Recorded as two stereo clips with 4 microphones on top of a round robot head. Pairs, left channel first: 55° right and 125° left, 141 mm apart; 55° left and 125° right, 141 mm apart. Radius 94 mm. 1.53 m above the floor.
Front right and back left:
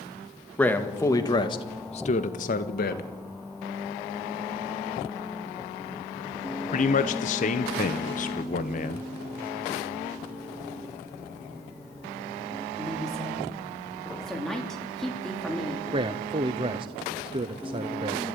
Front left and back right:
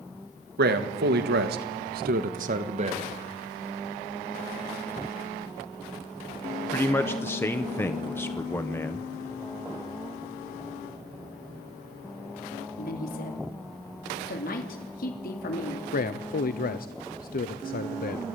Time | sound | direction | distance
0.6 | a man speaking | 135° right | 1.7 m
6.7 | a man speaking | 20° right | 1.0 m
12.8 | a woman speaking | 30° left | 3 m
15.9 | a man speaking | 70° left | 0.9 m